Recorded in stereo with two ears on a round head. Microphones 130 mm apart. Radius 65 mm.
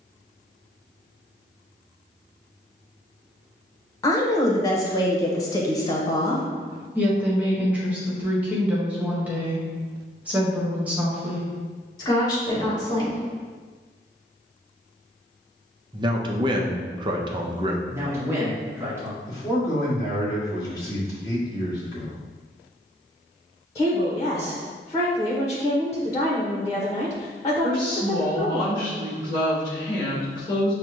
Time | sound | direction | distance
4.0 | a woman speaking | 25° left (ahead or behind) | 0.8 m
7.0 | a woman speaking | 10° right (ahead or behind) | 1.3 m
12.0 | a woman speaking | 30° left (ahead or behind) | 1.4 m
15.9 | a man speaking | 30° right (ahead or behind) | 0.6 m
17.9 | a man speaking | 20° right (ahead or behind) | 1.3 m
19.3 | a man speaking | 25° left (ahead or behind) | 1.8 m
23.8 | a woman speaking | 20° left (ahead or behind) | 0.7 m
27.6 | a woman speaking | 30° left (ahead or behind) | 1.8 m